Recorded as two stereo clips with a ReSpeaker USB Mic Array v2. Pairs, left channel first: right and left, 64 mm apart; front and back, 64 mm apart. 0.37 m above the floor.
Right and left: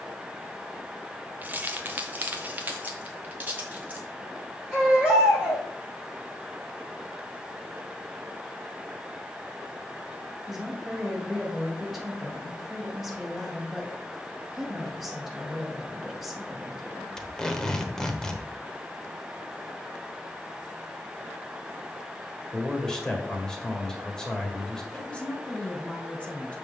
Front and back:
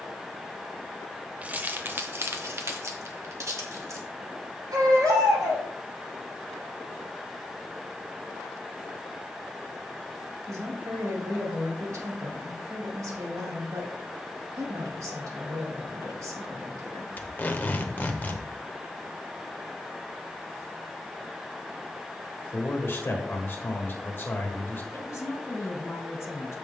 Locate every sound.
1.4 s keys jangling: 130° left, 0.8 m; by 4.1 s 155° left, 1.9 m
4.7 s a baby crying: 175° left, 4.5 m
10.5 s a woman speaking: 175° left, 2.5 m
17.2 s tape being pulled: 20° right, 0.9 m
22.5 s a man speaking: 15° right, 1.6 m
24.9 s a woman speaking: 25° right, 1.4 m